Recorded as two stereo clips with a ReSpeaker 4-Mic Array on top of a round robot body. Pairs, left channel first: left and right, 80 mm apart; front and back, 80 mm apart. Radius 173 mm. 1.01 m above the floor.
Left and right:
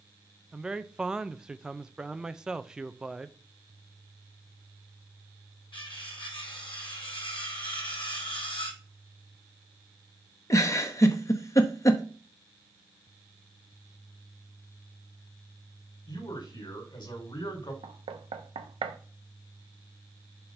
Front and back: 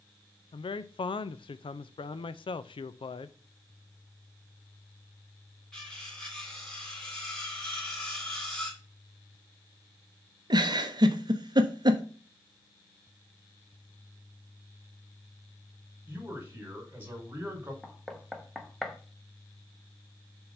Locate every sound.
0.5 s a man speaking: 5° right, 0.7 m
5.7 s cutlery clinking: 85° left, 4.5 m
10.5 s a giggle: 145° left, 0.9 m
16.1 s a man speaking: 115° left, 4 m
17.8 s knocking: 90° right, 0.6 m